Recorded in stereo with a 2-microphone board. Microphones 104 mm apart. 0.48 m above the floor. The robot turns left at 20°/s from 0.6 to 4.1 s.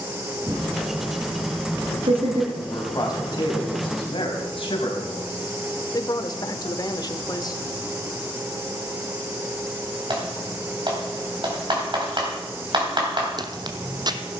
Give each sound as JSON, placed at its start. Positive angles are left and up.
{"t": 0.5, "sound": "typing on a keyboard", "side_deg": -40, "distance_m": 2.5}
{"t": 2.6, "sound": "a man speaking", "azimuth_deg": 150, "distance_m": 3.5}
{"t": 5.9, "sound": "a woman speaking", "side_deg": 40, "distance_m": 1.0}
{"t": 10.1, "sound": "typing on a keyboard", "side_deg": -50, "distance_m": 3.5}
{"t": 13.4, "sound": "footsteps", "side_deg": -40, "distance_m": 0.9}